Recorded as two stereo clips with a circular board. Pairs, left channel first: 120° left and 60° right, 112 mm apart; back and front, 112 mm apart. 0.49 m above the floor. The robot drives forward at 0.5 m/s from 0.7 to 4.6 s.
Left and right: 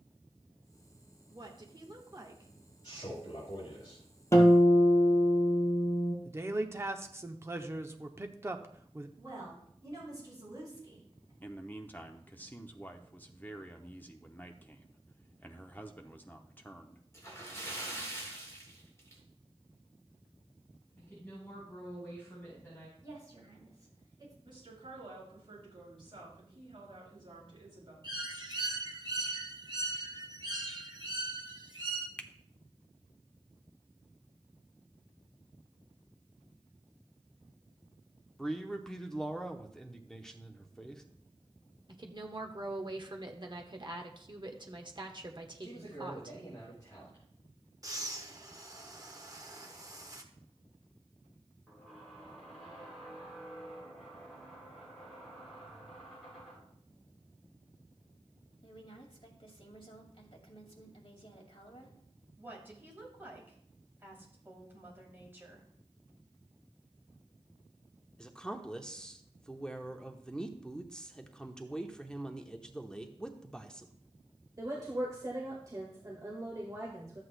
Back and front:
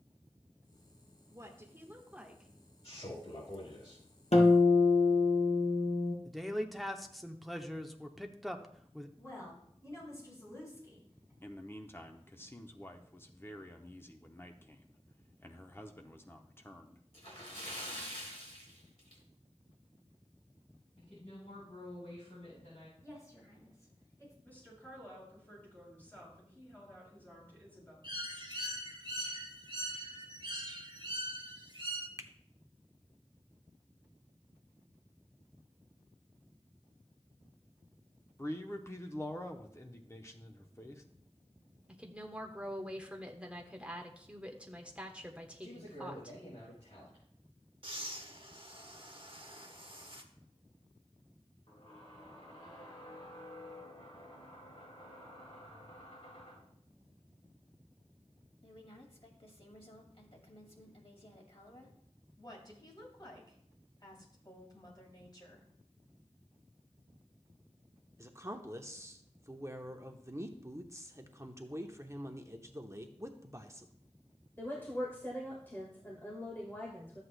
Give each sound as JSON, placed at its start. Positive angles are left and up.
{"t": 1.3, "sound": "a woman speaking", "azimuth_deg": -45, "distance_m": 1.4}
{"t": 2.8, "sound": "a man speaking", "azimuth_deg": 165, "distance_m": 4.0}
{"t": 4.3, "sound": "a guitar", "azimuth_deg": -175, "distance_m": 2.0}
{"t": 6.2, "sound": "a man speaking", "azimuth_deg": -90, "distance_m": 0.7}
{"t": 9.2, "sound": "a woman speaking", "azimuth_deg": -115, "distance_m": 6.5}
{"t": 11.4, "sound": "a man speaking", "azimuth_deg": 160, "distance_m": 0.7}
{"t": 17.1, "sound": "a splash", "azimuth_deg": 180, "distance_m": 3.0}
{"t": 21.0, "sound": "a woman speaking", "azimuth_deg": -165, "distance_m": 5.0}
{"t": 23.0, "sound": "a woman speaking", "azimuth_deg": -115, "distance_m": 6.5}
{"t": 24.4, "sound": "a woman speaking", "azimuth_deg": -105, "distance_m": 5.5}
{"t": 28.0, "sound": "a bird", "azimuth_deg": -25, "distance_m": 0.9}
{"t": 32.2, "sound": "a finger snap", "azimuth_deg": 45, "distance_m": 0.6}
{"t": 38.4, "sound": "a man speaking", "azimuth_deg": -160, "distance_m": 0.8}
{"t": 41.9, "sound": "a woman speaking", "azimuth_deg": -75, "distance_m": 1.1}
{"t": 45.6, "sound": "a man speaking", "azimuth_deg": 180, "distance_m": 4.0}
{"t": 47.8, "sound": "breathing", "azimuth_deg": -10, "distance_m": 0.9}
{"t": 51.7, "sound": "a squeak", "azimuth_deg": -145, "distance_m": 5.5}
{"t": 58.6, "sound": "a woman speaking", "azimuth_deg": 155, "distance_m": 2.5}
{"t": 62.4, "sound": "a woman speaking", "azimuth_deg": -130, "distance_m": 3.0}
{"t": 68.2, "sound": "a woman speaking", "azimuth_deg": 40, "distance_m": 0.8}
{"t": 74.6, "sound": "a woman speaking", "azimuth_deg": -110, "distance_m": 1.8}